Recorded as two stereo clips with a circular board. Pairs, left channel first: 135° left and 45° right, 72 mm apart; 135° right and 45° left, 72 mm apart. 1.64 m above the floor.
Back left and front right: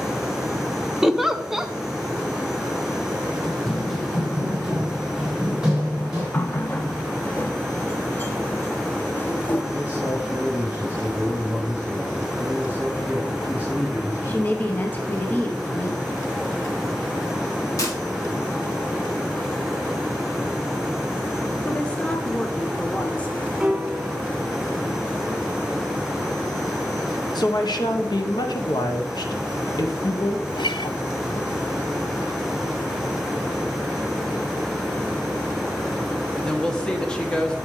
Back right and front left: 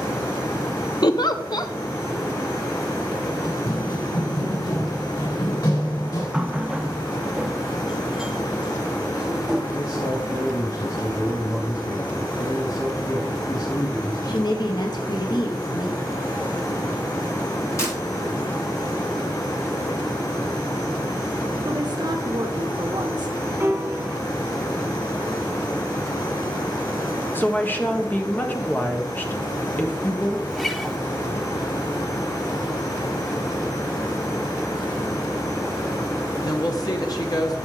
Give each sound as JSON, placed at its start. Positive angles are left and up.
{"t": 1.0, "sound": "a giggle", "azimuth_deg": -125, "distance_m": 0.6}
{"t": 3.4, "sound": "running footsteps", "azimuth_deg": -135, "distance_m": 2.0}
{"t": 6.3, "sound": "a running tap", "azimuth_deg": 110, "distance_m": 0.6}
{"t": 9.7, "sound": "a man speaking", "azimuth_deg": -110, "distance_m": 3.0}
{"t": 14.3, "sound": "a woman speaking", "azimuth_deg": -160, "distance_m": 1.0}
{"t": 17.8, "sound": "breaking glass", "azimuth_deg": 175, "distance_m": 4.5}
{"t": 21.6, "sound": "a woman speaking", "azimuth_deg": 65, "distance_m": 0.9}
{"t": 23.6, "sound": "a piano", "azimuth_deg": 20, "distance_m": 1.3}
{"t": 27.4, "sound": "a woman speaking", "azimuth_deg": 160, "distance_m": 1.1}
{"t": 30.5, "sound": "a guitar", "azimuth_deg": 135, "distance_m": 0.7}
{"t": 36.4, "sound": "a woman speaking", "azimuth_deg": -145, "distance_m": 1.0}